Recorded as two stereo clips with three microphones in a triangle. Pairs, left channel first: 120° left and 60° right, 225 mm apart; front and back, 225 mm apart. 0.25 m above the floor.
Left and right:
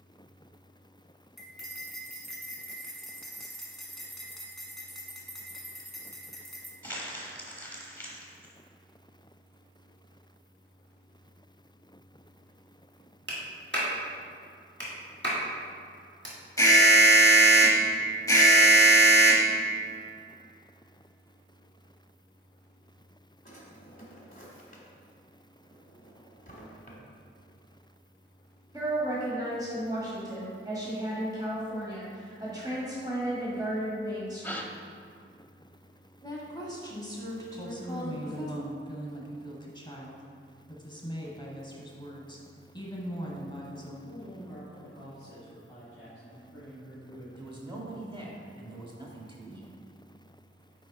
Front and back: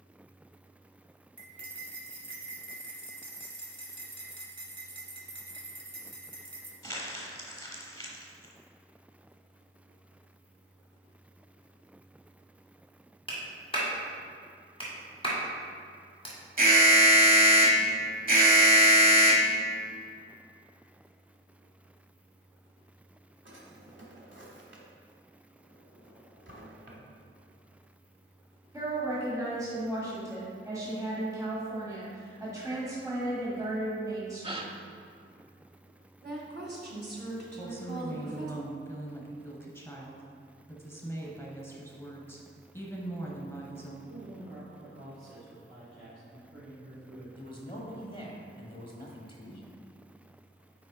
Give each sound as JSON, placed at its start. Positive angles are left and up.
{"t": 1.4, "sound": "cutlery clinking", "azimuth_deg": -150, "distance_m": 1.4}
{"t": 6.8, "sound": "crumpling", "azimuth_deg": 50, "distance_m": 1.1}
{"t": 13.3, "sound": "a clap", "azimuth_deg": -60, "distance_m": 1.8}
{"t": 16.6, "sound": "an alarm", "azimuth_deg": -170, "distance_m": 1.0}
{"t": 23.4, "sound": "a drawer", "azimuth_deg": 165, "distance_m": 1.2}
{"t": 28.7, "sound": "a woman speaking", "azimuth_deg": -120, "distance_m": 1.5}
{"t": 34.4, "sound": "a gasp", "azimuth_deg": -170, "distance_m": 0.6}
{"t": 36.2, "sound": "a woman speaking", "azimuth_deg": -175, "distance_m": 1.7}
{"t": 37.5, "sound": "a woman speaking", "azimuth_deg": 70, "distance_m": 1.0}
{"t": 44.0, "sound": "a man speaking", "azimuth_deg": -165, "distance_m": 2.0}
{"t": 47.4, "sound": "a man speaking", "azimuth_deg": -30, "distance_m": 1.2}